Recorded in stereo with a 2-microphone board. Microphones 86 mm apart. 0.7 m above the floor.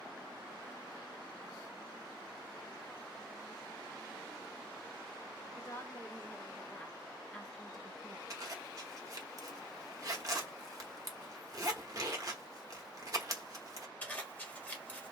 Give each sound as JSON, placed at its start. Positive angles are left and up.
{"t": 5.5, "sound": "a woman speaking", "side_deg": 40, "distance_m": 1.7}
{"t": 8.3, "sound": "a zipper", "side_deg": -45, "distance_m": 0.9}
{"t": 14.0, "sound": "a zipper", "side_deg": 20, "distance_m": 1.3}